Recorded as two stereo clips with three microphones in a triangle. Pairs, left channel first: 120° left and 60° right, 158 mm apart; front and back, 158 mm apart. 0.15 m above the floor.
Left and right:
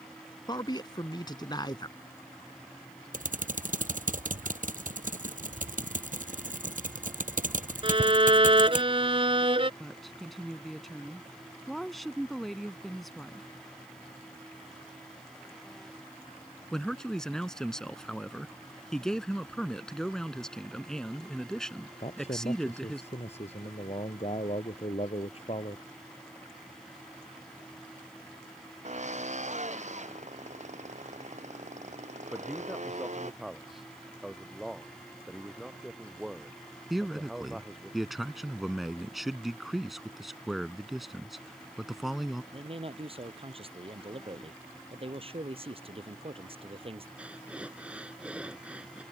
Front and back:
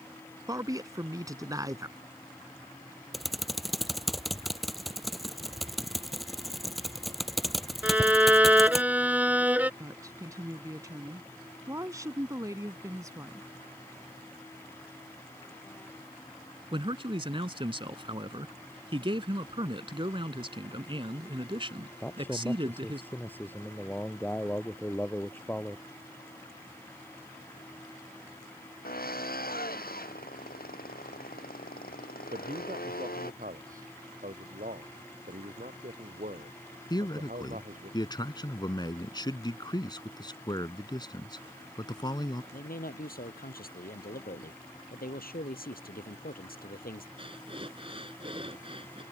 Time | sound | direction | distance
0.5 | a man speaking | 140° left | ?
3.1 | typing on a keyboard | 90° right | ?
7.8 | a violin | 100° right | ?
9.8 | a woman speaking | 155° right | ?
16.7 | a man speaking | 155° right | ?
22.0 | a man speaking | 75° left | ?
28.9 | a drill | 20° right | ?
32.3 | a man speaking | 150° right | ?
36.9 | a man speaking | 30° left | ?
42.5 | a man speaking | 10° right | ?
47.2 | breathing | 140° right | ?